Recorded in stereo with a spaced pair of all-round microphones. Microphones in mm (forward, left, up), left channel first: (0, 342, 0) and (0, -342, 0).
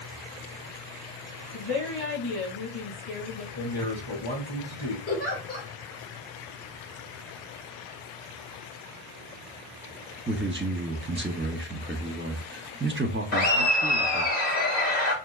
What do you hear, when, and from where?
1.5 s a woman speaking: 15° left (ahead or behind), 3 m
3.5 s a man speaking: 20° left (ahead or behind), 3 m
5.1 s a giggle: 20° left (ahead or behind), 2.5 m
10.3 s a man speaking: 15° right (ahead or behind), 0.7 m
13.3 s laughter: 80° left, 1.7 m